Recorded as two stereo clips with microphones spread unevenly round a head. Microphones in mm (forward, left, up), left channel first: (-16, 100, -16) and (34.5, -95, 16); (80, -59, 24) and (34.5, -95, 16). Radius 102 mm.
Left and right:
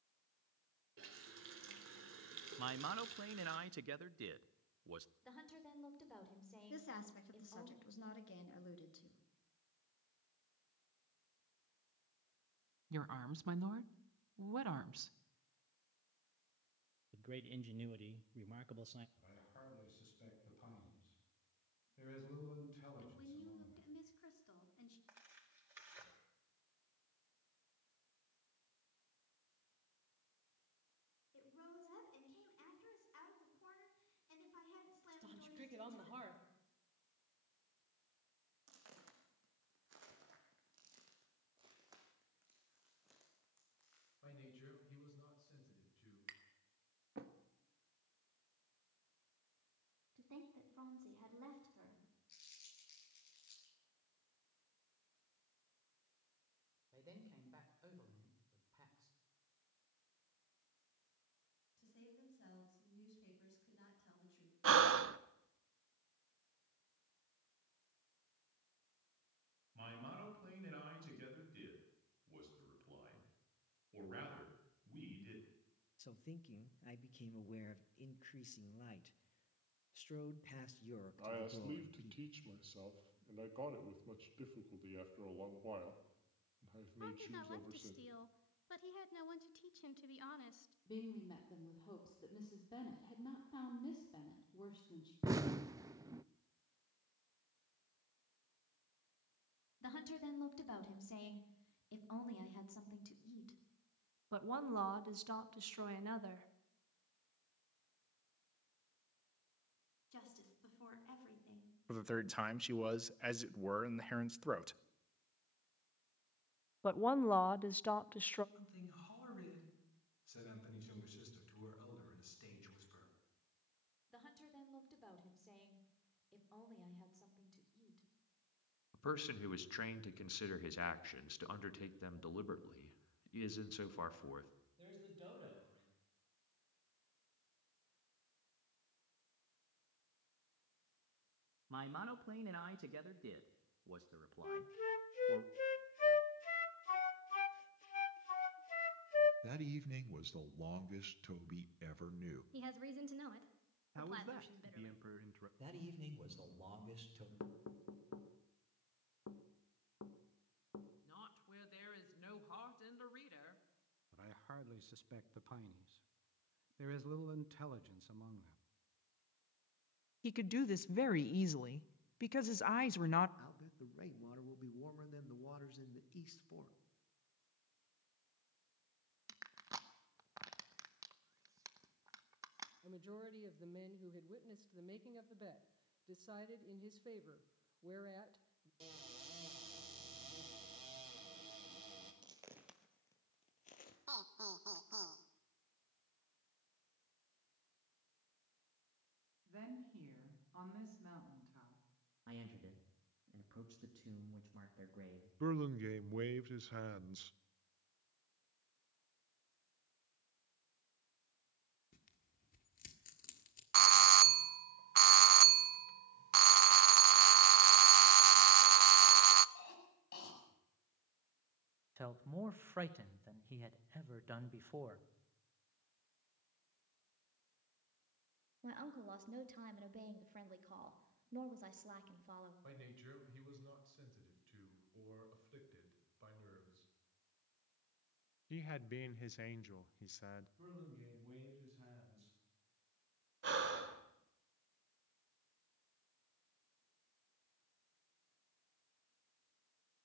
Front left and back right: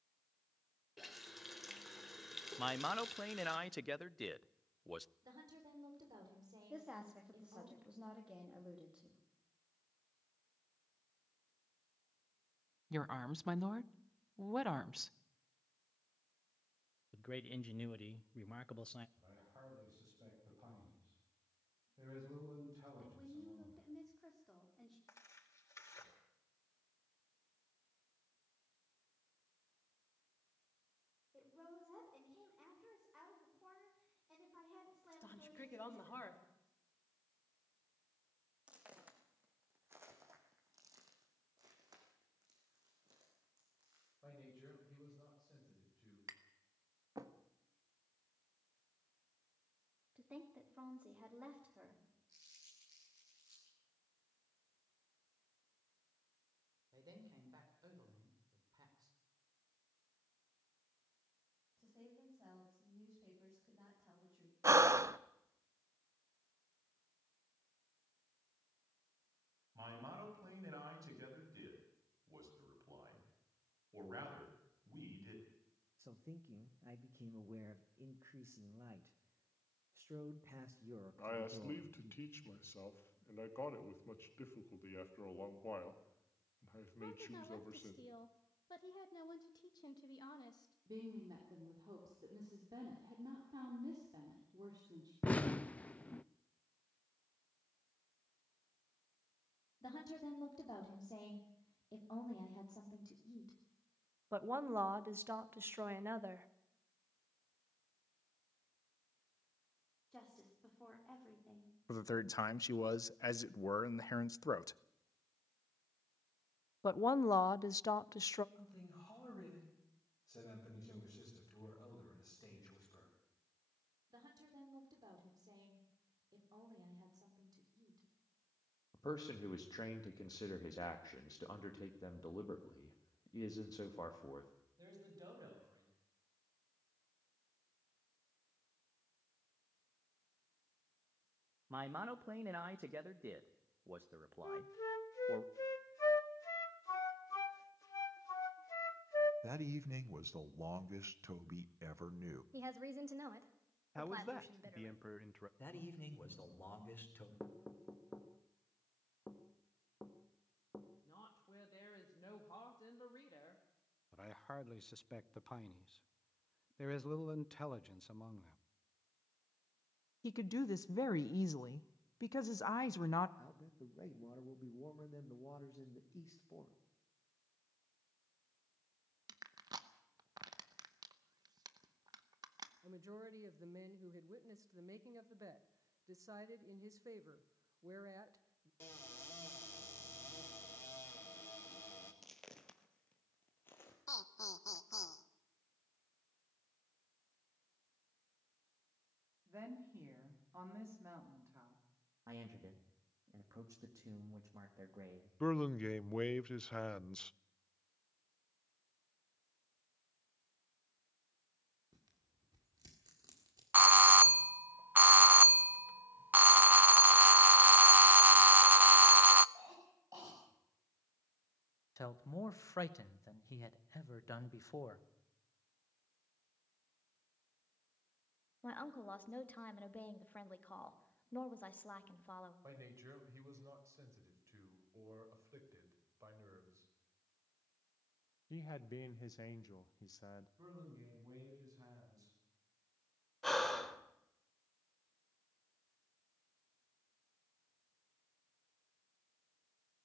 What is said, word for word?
My monoplane and I together did was Your arms, my lord? What arms? with great ingenuity, remarkable science. My monoplane and I together did, was the reply. Or rather, we didn't. So thinking, I became aware of increasing light, strode past Europe to I the asked door leave and to peeped. teach myself, and I got it with much difficulty after a long while, and I have made Roger got shoes left ever to since. steal, but he had no one to teach him to be honest. Bingley met them with hopes that Missus Bennet had not found Miss Bennet worse than she. The hunter then looked about him, saying, "If only I had something to eat." But one law does not destroy another. Justice before everything. For the third time she was, as it were, in the heron's throat. But one law does not destroy. Something horrid, said Anthony's younger sister to her elder in a stage whisper. The hunter then looked about him, saying, "If only I had something to eat." A person who is trained to consider his actions, to undertake them deliberately, is in so far forth. There's the dodo. My monoplane and I together did, was the reply. Or That evening was the longest Toby ever knew. He has reason to know it. How was that? The emperor interrupted. That evening was the longest Toby. Not where there is no heart in the reader. But I hardly suspect the Pineys. There is little intelligence among them. He could do this very easily, because his eyes were not. I'll bet the rainwater will be warmer than the waters in the East Fork. A majority of the men who had witnessed the making of the bet decided in his favor, whereat Then here, on this mountain top, I entered it, and approached the tomb which marked their grave. Burlingame waved his hands. Felt more frightened than he had ever done before. My uncle lost no time in obeying the friendly call, nor was I slack in following. By nature, he was not sensitive to or afflicted by nerves. He had been his angel, he said. Burlingame waved his hands.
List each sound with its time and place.
1.0 s a running tap: 50° right, 3.5 m
2.6 s a man speaking: 55° right, 0.7 m
5.2 s a woman speaking: 165° right, 3.5 m
6.7 s a woman speaking: 135° left, 2.5 m
12.9 s a woman speaking: 60° right, 0.8 m
17.1 s a man speaking: 35° right, 0.6 m
19.2 s a man speaking: 160° left, 8.5 m
23.0 s a woman speaking: 125° left, 3.5 m
25.1 s tearing paper: 5° left, 5 m
31.3 s a woman speaking: 130° left, 6 m
35.1 s a woman speaking: 15° right, 3.5 m
38.7 s footsteps: 70° right, 4.5 m; by 44.1 s 170° right, 6.5 m
44.2 s a man speaking: 130° left, 7 m
46.3 s tapping: 120° right, 1.4 m
50.1 s a woman speaking: 80° right, 4 m
52.3 s crumpling: 150° left, 9.5 m
56.9 s a man speaking: 150° right, 5 m
61.8 s a woman speaking: 145° left, 9 m
64.6 s breathing: 110° right, 0.8 m
69.8 s a man speaking: 125° right, 7.5 m
76.0 s a man speaking: 160° left, 1.0 m
81.2 s a man speaking: 10° right, 3 m
87.0 s a woman speaking: 80° left, 1.3 m
90.9 s a woman speaking: 175° left, 3 m
95.2 s an explosion: 5° right, 0.5 m
99.8 s a woman speaking: 95° left, 2.5 m
104.3 s a woman speaking: 95° right, 1.5 m
110.1 s a woman speaking: 125° left, 4 m
111.9 s a man speaking: 15° left, 0.5 m
116.8 s a woman speaking: 30° left, 0.5 m
118.5 s a man speaking: 100° left, 8 m
124.1 s a woman speaking: 165° right, 4.5 m
128.9 s a man speaking: 100° left, 1.6 m
134.8 s a man speaking: 140° right, 6.5 m
141.7 s a man speaking: 90° right, 1.0 m
144.4 s a flute: 50° left, 1.1 m
149.4 s a man speaking: 120° right, 1.1 m
152.5 s a woman speaking: 105° right, 2 m
153.9 s a man speaking: 50° right, 0.9 m
155.6 s a man speaking: 15° right, 4.5 m
157.4 s knocking: 125° left, 1.4 m
161.0 s a woman speaking: 100° left, 2.5 m
164.1 s a man speaking: 45° right, 0.6 m
170.2 s a woman speaking: 70° left, 0.6 m
173.4 s a man speaking: 105° left, 1.5 m
179.3 s crushing: 150° right, 0.8 m
182.8 s a woman speaking: 145° right, 1.2 m
188.8 s a cupboard door: 10° right, 4.5 m
192.2 s footsteps: 35° right, 1.6 m; by 194.0 s 65° left, 1.8 m
194.1 s laughter: 5° left, 1.5 m
199.5 s a woman speaking: 100° right, 3 m
202.3 s a man speaking: 115° right, 2.0 m
205.4 s a man speaking: 45° right, 0.6 m
211.9 s tearing paper: 160° left, 1.6 m
213.7 s a doorbell: 110° right, 0.5 m
219.6 s a cough: 150° left, 8.5 m
222.0 s a man speaking: 5° left, 1.2 m
228.6 s a woman speaking: 25° right, 2 m
232.6 s a man speaking: 110° right, 5 m
238.5 s a man speaking: 65° left, 0.6 m
240.6 s a man speaking: 135° right, 9.5 m
243.4 s breathing: 45° right, 2.5 m